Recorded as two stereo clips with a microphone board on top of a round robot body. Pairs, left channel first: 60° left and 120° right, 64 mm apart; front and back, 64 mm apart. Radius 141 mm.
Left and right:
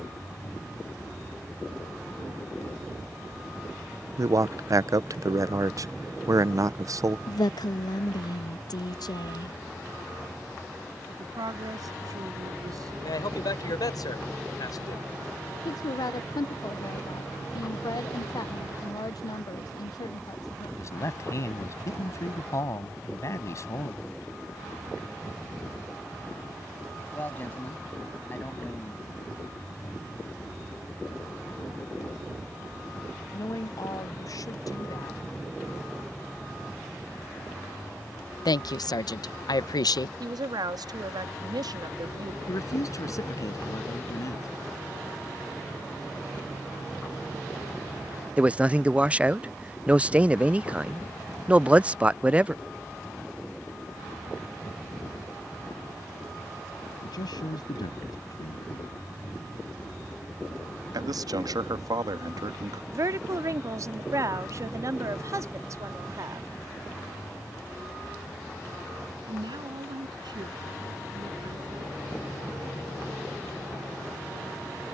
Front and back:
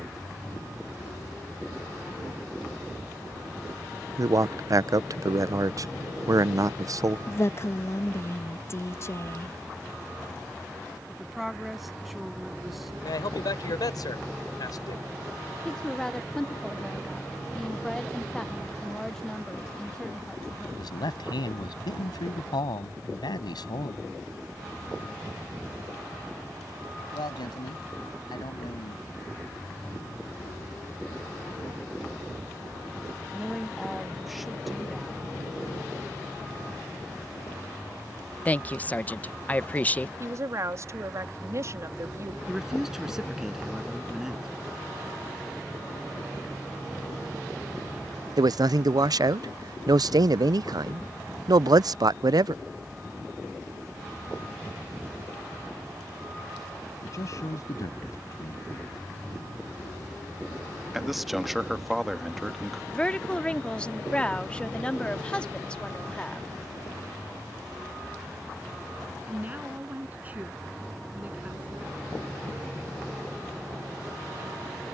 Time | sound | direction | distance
4.2 | a man speaking | 150° right | ?
7.3 | a woman speaking | 50° left | ?
11.1 | a woman speaking | 95° right | ?
13.0 | a man speaking | 30° left | ?
15.7 | a woman speaking | 80° left | ?
20.8 | a man speaking | 15° left | ?
27.1 | a man speaking | 5° right | ?
33.3 | a woman speaking | 90° left | ?
38.5 | a woman speaking | 65° left | ?
40.2 | a woman speaking | 135° right | ?
42.5 | a man speaking | 95° left | ?
48.4 | a man speaking | 170° left | ?
57.0 | a man speaking | 40° left | ?
60.9 | a man speaking | 90° right | ?
62.9 | a woman speaking | 75° right | ?
69.3 | a woman speaking | 115° right | ?